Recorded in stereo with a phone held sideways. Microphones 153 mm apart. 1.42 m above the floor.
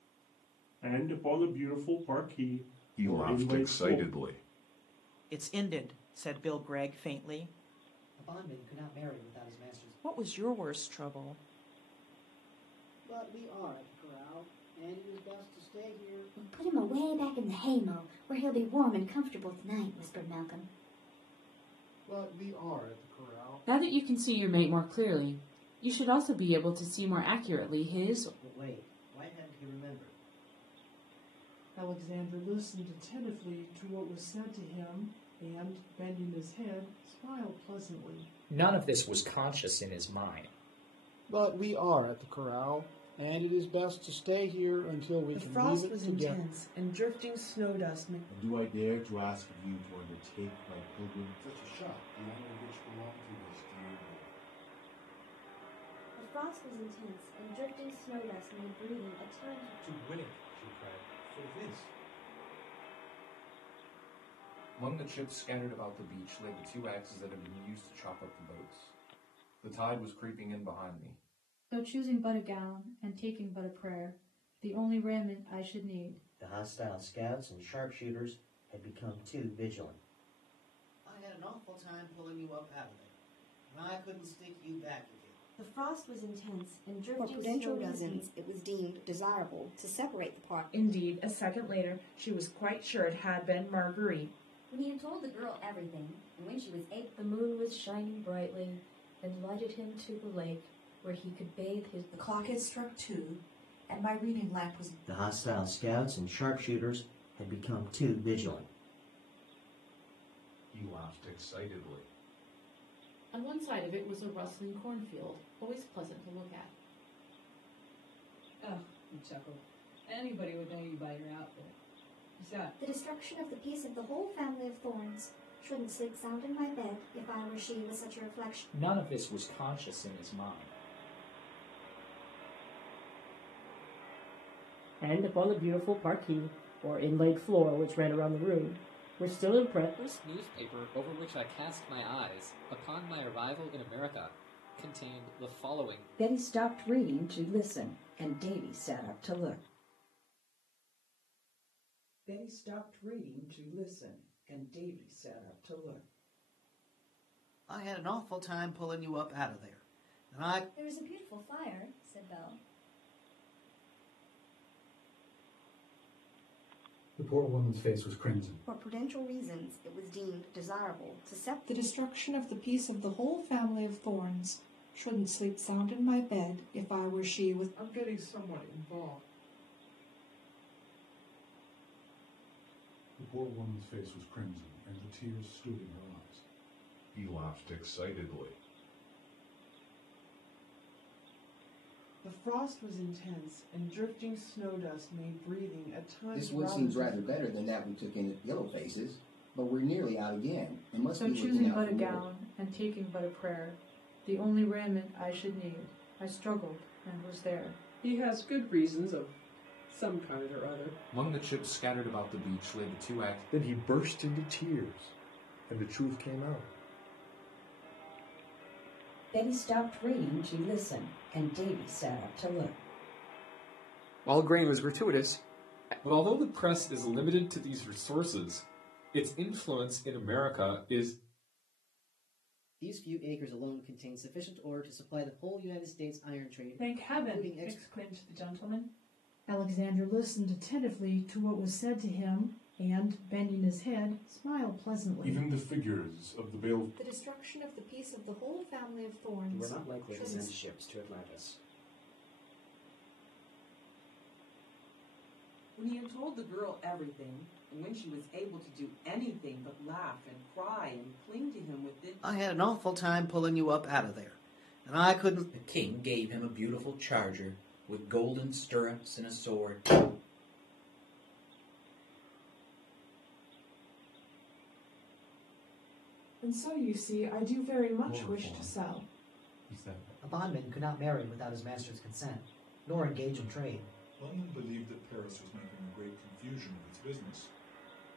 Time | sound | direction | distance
0.8 | a man speaking | 45° left (ahead or behind) | 2 m
3.0 | a man speaking | 15° left (ahead or behind) | 0.8 m
5.3 | a man speaking | centre (ahead or behind) | 0.7 m
8.2 | a man speaking | 60° left (ahead or behind) | 3 m
10.0 | a woman speaking | 5° right (ahead or behind) | 0.5 m
13.1 | a man speaking | 45° left (ahead or behind) | 3 m
16.4 | a woman speaking | 40° right (ahead or behind) | 1.8 m
22.0 | a man speaking | 60° left (ahead or behind) | 2.5 m
23.7 | a woman speaking | 25° right (ahead or behind) | 0.7 m
28.4 | a man speaking | 50° left (ahead or behind) | 2.5 m
31.8 | a woman speaking | 50° right (ahead or behind) | 1.6 m
38.5 | a man speaking | 80° right | 0.7 m
41.3 | a man speaking | 40° right (ahead or behind) | 0.5 m
45.4 | a woman speaking | 80° right | 0.7 m
48.3 | a man speaking | 35° left (ahead or behind) | 0.9 m
51.4 | a man speaking | 50° left (ahead or behind) | 3 m
56.2 | a woman speaking | 30° right (ahead or behind) | 1.1 m
59.8 | a man speaking | 60° left (ahead or behind) | 3 m
64.8 | a man speaking | 90° left | 2.0 m
71.7 | a woman speaking | 55° right (ahead or behind) | 1.8 m
76.4 | a man speaking | 65° left (ahead or behind) | 3 m
81.0 | a man speaking | 55° right (ahead or behind) | 2 m
85.6 | a woman speaking | 35° left (ahead or behind) | 1.6 m
87.2 | a woman speaking | 50° right (ahead or behind) | 0.7 m
90.7 | a woman speaking | 85° left | 0.9 m
94.7 | a woman speaking | 20° right (ahead or behind) | 2.5 m
97.2 | a woman speaking | 10° right (ahead or behind) | 1.8 m
102.1 | a woman speaking | 65° left (ahead or behind) | 3.5 m
105.1 | a man speaking | 30° left (ahead or behind) | 1.6 m
110.7 | a man speaking | 40° right (ahead or behind) | 2 m
113.3 | a woman speaking | 45° right (ahead or behind) | 1.5 m
118.6 | a woman speaking | 60° left (ahead or behind) | 2.5 m
122.8 | a woman speaking | 60° left (ahead or behind) | 1.9 m
128.7 | a man speaking | 50° left (ahead or behind) | 0.7 m
135.0 | a man speaking | 20° right (ahead or behind) | 0.5 m
140.0 | a man speaking | 35° right (ahead or behind) | 0.7 m
146.2 | a woman speaking | 5° right (ahead or behind) | 1.0 m
152.3 | a woman speaking | 55° right (ahead or behind) | 1.4 m
157.7 | a man speaking | 5° right (ahead or behind) | 0.7 m
160.8 | a woman speaking | 50° left (ahead or behind) | 1.4 m
167.2 | a man speaking | 65° left (ahead or behind) | 1.4 m
168.7 | a woman speaking | 5° left (ahead or behind) | 1.1 m
171.7 | a woman speaking | 45° left (ahead or behind) | 1.0 m
177.8 | a woman speaking | 65° left (ahead or behind) | 2.5 m
183.2 | a man speaking | 55° left (ahead or behind) | 3 m
187.1 | a man speaking | 65° left (ahead or behind) | 3.5 m
192.2 | a woman speaking | 80° left | 1.9 m
196.3 | a man speaking | 35° left (ahead or behind) | 1.0 m
201.2 | a woman speaking | 10° right (ahead or behind) | 1.3 m
208.0 | a woman speaking | 60° right (ahead or behind) | 1.6 m
211.1 | a man speaking | 30° left (ahead or behind) | 1.7 m
213.5 | a man speaking | 75° left (ahead or behind) | 0.7 m
219.3 | a woman speaking | 65° left (ahead or behind) | 3.5 m
224.3 | a man speaking | 20° left (ahead or behind) | 0.5 m
226.0 | a man speaking | 25° right (ahead or behind) | 0.9 m
232.8 | a man speaking | 60° left (ahead or behind) | 0.7 m
236.8 | a woman speaking | 85° left | 1.9 m
239.5 | a woman speaking | 80° left | 0.8 m
245.2 | a man speaking | 50° left (ahead or behind) | 2.5 m
247.0 | a woman speaking | 60° right (ahead or behind) | 1.0 m
249.5 | a man speaking | 45° left (ahead or behind) | 1.6 m
255.8 | a woman speaking | 75° left (ahead or behind) | 1.8 m
262.2 | a man speaking | centre (ahead or behind) | 0.7 m
265.5 | a man speaking | 70° right (ahead or behind) | 1.1 m
269.9 | a door slam | 55° left (ahead or behind) | 3.5 m
276.4 | a woman speaking | 60° left (ahead or behind) | 1.9 m
278.1 | a man speaking | 75° left (ahead or behind) | 3 m
280.2 | a man speaking | 10° right (ahead or behind) | 1.7 m
284.2 | a man speaking | 60° right (ahead or behind) | 2 m